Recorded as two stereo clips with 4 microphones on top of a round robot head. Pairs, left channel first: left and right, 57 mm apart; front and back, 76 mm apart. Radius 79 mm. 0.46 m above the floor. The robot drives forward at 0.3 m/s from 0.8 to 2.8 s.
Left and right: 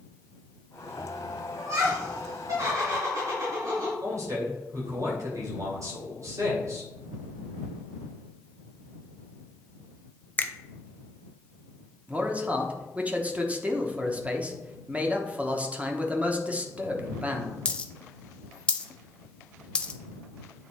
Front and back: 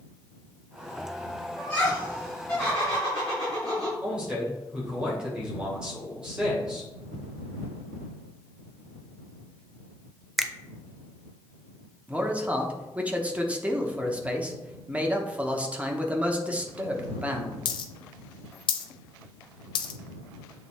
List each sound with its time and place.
1.6 s laughter: 70° right, 2.5 m; by 3.9 s 80° right, 2 m
4.0 s a man speaking: 100° right, 2.5 m
10.4 s a finger snap: 95° left, 0.7 m
12.1 s a man speaking: 125° right, 1.0 m
17.6 s a dropped coin: 15° left, 0.7 m